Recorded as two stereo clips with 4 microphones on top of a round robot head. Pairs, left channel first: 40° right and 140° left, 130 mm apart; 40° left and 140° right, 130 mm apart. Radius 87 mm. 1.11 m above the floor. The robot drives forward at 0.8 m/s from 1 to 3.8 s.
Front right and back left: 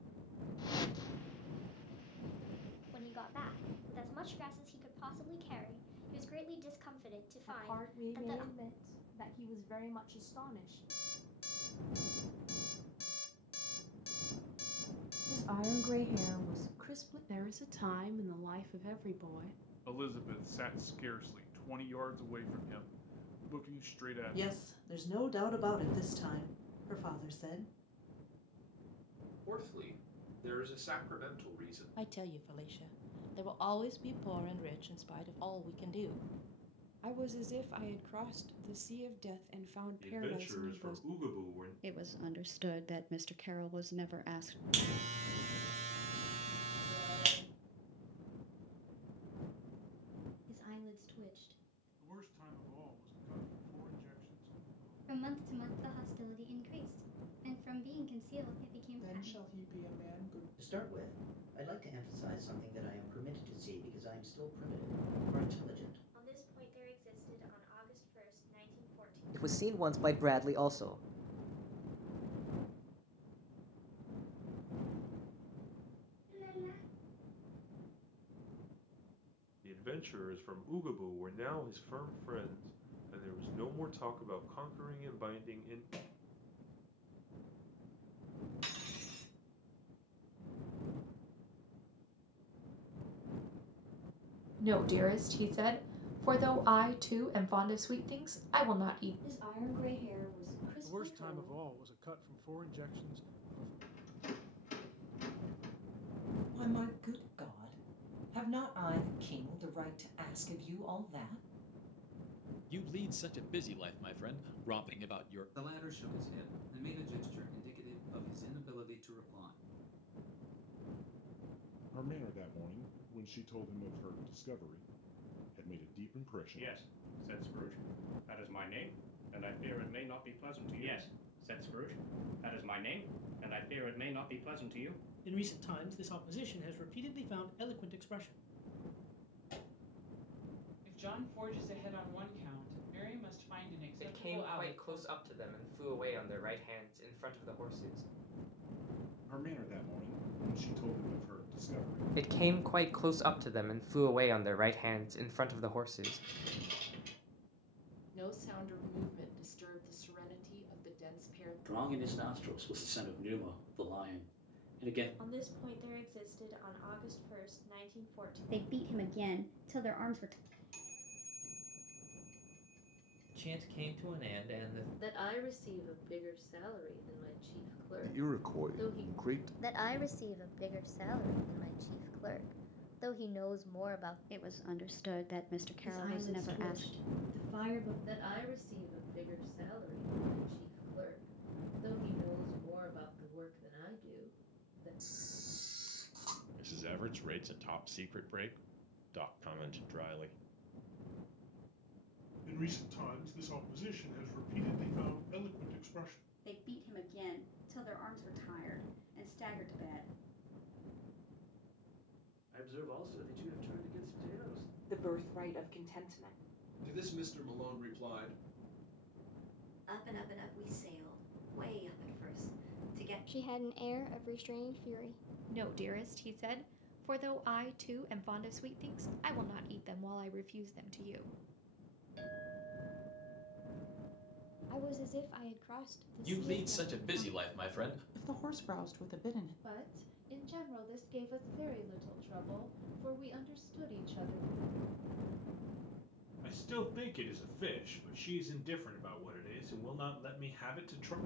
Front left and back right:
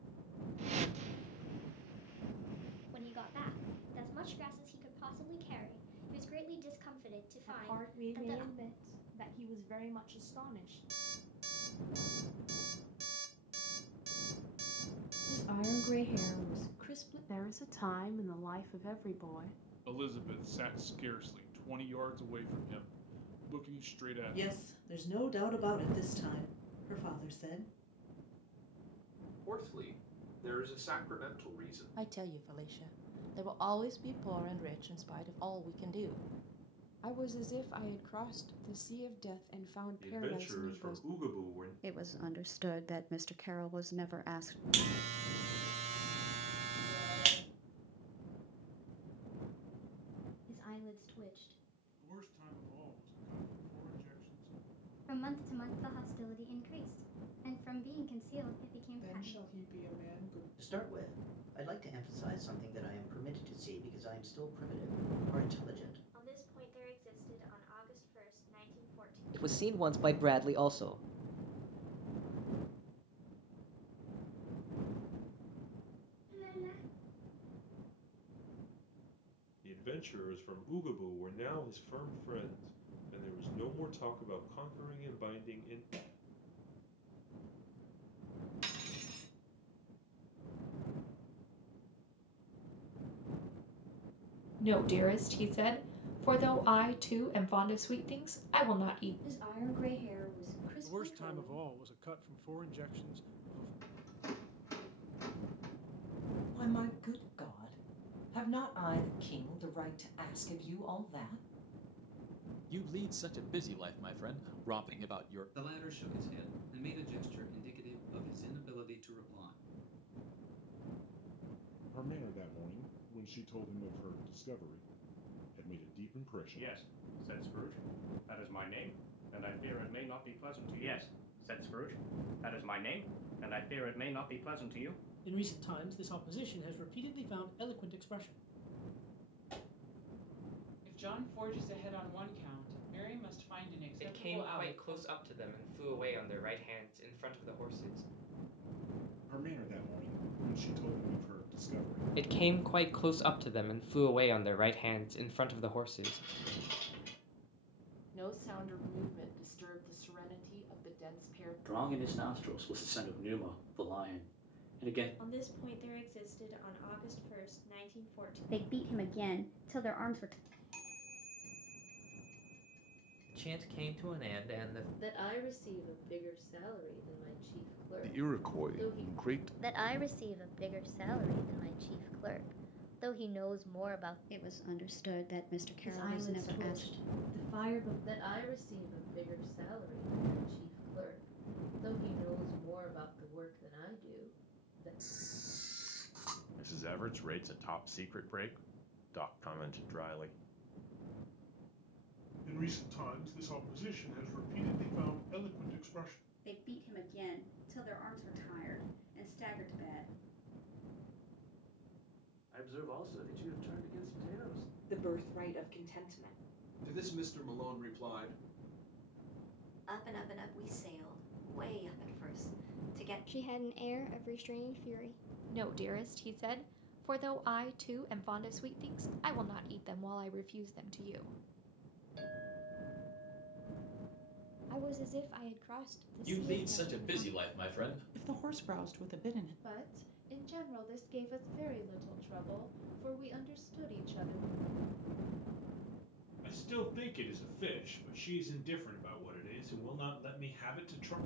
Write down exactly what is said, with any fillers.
When he got back, with as much grass as he could possibly carry, he was greatly discomfited to find At heart, we that may the... admit that he was very much astonished. His iron-gray hair was crisply... There is a time in the life of every boy. Elizabeth sat scarcely twenty yards away from him, looking straight at him. Yes, there's no doubt about it this time, her father said. Fourthly, there is a sacramental reason. I tell you, Felicia, there will always be poor and rich in spite of all we can do. I was as if I had crossed the sea of death and found the paradise in your bosom. Were... It was understood that Mister Carroll was never asked... His eyelids twitched. The worst time of all was the time before injections. From month to month the hostility increased, and from being concealed it became Then patent. Shall he be a man good? To start with, I'd like to emphasize something that I am permitted to see because I am still primitive or intelligent. On this point there existed on August first, nineteen fourteen. It was seen once by Bradley also. The adventurers from Oogaboo were now his firm friends, and there was no more talk about conquering and binding in... No, dearest, he said, for though I, too, am fond of sweet things, I will not eat. His iron-gray hair was crisply... The worst time of all was a cut from four injections of... Why, my good God, have not I, the king, the right to ask of you all that? You lead such a busy life, my friend, romping about your... The latter shook his head and made a gesture indicative of his inability to reply. Her manner that morning, when she told him of her discovery, had made a deep impression. Yes, said Scrooge. That is my name, and I fear it may not be pleasant to you. Yes, said Scrooge. That is my name, and I fear it may not be pleasant to you. In recent times, this opposition has repeatedly found eloquent expression. If John forges ahead on one count, Mary must find an acceptable... It came quite close up to them and flew away on their right hands in front of the horses. Her manner that morning, when she told them of her discovery. It came quite close up to them and flew away on their right hands in front of the horses. No sound or movement disturbed the serenity of the dense pair. Drawing in his nostrils was the scent of Numa, the lion. And again... On this point there existed on August first, nineteen fourteen. They beat him again, till their arms were... Chant came to an end, and the... That I receive a bigger salary than my chief clerk. The Iroquois, though he... great... That I receive a bigger salary than my chief clerk, though he knows more about... It was understood that Mister Carroll was never twitched. asked... The fire... That I receive a bigger salary than my chief clerk, though he knows more about the work than I do. That... Missus Everts rates a top-secret break? Doc commented dryly. In recent times, this opposition has repeatedly found eloquent expression. They beat him again, till their arms were tired, and staggered to bed. I observe also that you have turned against potatoes. The birthright of contentment. To this Mister Malone replied, Up and up and up we sailed, way up at first, to get... She had an air of restrained fury. No, dearest, he said, for though I, too, am fond of sweet things, I will not eat them while I refuse them to you. I was as if I had crossed the sea. You lead such a busy life, my friend. If the horse browsed with a bit in it. But, in general, this gave us very little trouble, for we understood each other. I still think it is a fish, but she is indifferent about what it is and will not let me have it to try.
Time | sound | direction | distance
0.6 | a whoosh | 100° right | 0.6 m
2.9 | a woman speaking | 100° right | 1.0 m
7.5 | a woman speaking | 110° right | 0.8 m
10.9 | an alarm clock | 90° right | 1.4 m
15.3 | a woman speaking | 70° left | 1.1 m
17.3 | a woman speaking | 115° left | 0.8 m
19.9 | a man speaking | 110° right | 1.0 m
24.3 | a woman speaking | 20° left | 1.4 m
29.5 | a man speaking | 150° left | 3 m
32.0 | a woman speaking | 80° right | 0.8 m
37.0 | a woman speaking | 100° left | 0.7 m
40.0 | a man speaking | 155° left | 3 m
41.8 | a woman speaking | 155° left | 0.5 m
44.7 | a buzzer | straight behind | 0.6 m
50.5 | a woman speaking | 120° left | 1.6 m
52.0 | a man speaking | 150° right | 2.0 m
55.1 | a woman speaking | 115° left | 1.6 m
59.0 | a woman speaking | 25° left | 2 m
60.6 | a man speaking | 130° left | 2.5 m
66.1 | a woman speaking | 145° left | 3.5 m
69.3 | a man speaking | 170° right | 0.7 m
76.3 | a child speaking | straight behind | 2.5 m
79.6 | a man speaking | 60° left | 1.3 m
85.9 | a thud | 130° right | 1.0 m
88.6 | cutlery clinking | 175° right | 2 m
94.6 | a woman speaking | 80° left | 1.3 m
99.2 | a woman speaking | 175° right | 3.5 m
100.8 | a man speaking | 175° right | 0.6 m
103.8 | a rattle | 25° right | 2.0 m
106.5 | a woman speaking | 95° left | 2 m
112.7 | a man speaking | 75° right | 0.5 m
115.5 | a man speaking | 160° right | 2.5 m
121.9 | a man speaking | straight ahead | 0.5 m
126.6 | a man speaking | 5° right | 2 m
130.8 | a man speaking | 120° left | 1.8 m
135.2 | a man speaking | 10° right | 1.2 m
139.5 | a door slam | 40° right | 1.8 m
140.8 | a woman speaking | 175° left | 3 m
144.0 | a man speaking | 160° right | 2 m
149.3 | a man speaking | 125° right | 1.0 m
152.2 | a man speaking | 80° left | 0.6 m
156.0 | a dropped coin | 115° left | 2 m
158.1 | a woman speaking | 35° right | 2.0 m
161.7 | a man speaking | 145° left | 3 m
165.2 | a woman speaking | 80° left | 1.7 m
168.5 | a woman speaking | 120° left | 0.7 m
170.4 | a chime | 140° left | 3.5 m
173.3 | a man speaking | 140° left | 0.9 m
175.0 | a woman speaking | 10° left | 2 m
178.0 | a man speaking | 145° left | 0.5 m
179.6 | a woman speaking | 70° right | 0.6 m
184.3 | a woman speaking | 40° left | 0.8 m
185.8 | a woman speaking | 145° left | 2 m
188.0 | a woman speaking | 160° left | 1.9 m
195.0 | a camera shutter | 150° left | 0.6 m
196.6 | a man speaking | 115° left | 0.7 m
202.4 | a man speaking | 45° right | 2 m
206.4 | a woman speaking | 20° left | 3 m
212.5 | a man speaking | 145° left | 3.5 m
214.9 | a woman speaking | 25° left | 2.5 m
216.8 | a man speaking | 155° left | 3 m
219.9 | a woman speaking | 130° left | 2.5 m
223.3 | a woman speaking | 10° left | 0.7 m
225.5 | a woman speaking | 170° left | 0.6 m
232.2 | a clink | 165° left | 2 m
234.7 | a woman speaking | 90° right | 0.9 m
236.2 | a man speaking | 50° left | 2 m
238.2 | a woman speaking | 105° right | 0.9 m
239.6 | a woman speaking | 175° right | 1.9 m
246.4 | a man speaking | 25° left | 1.9 m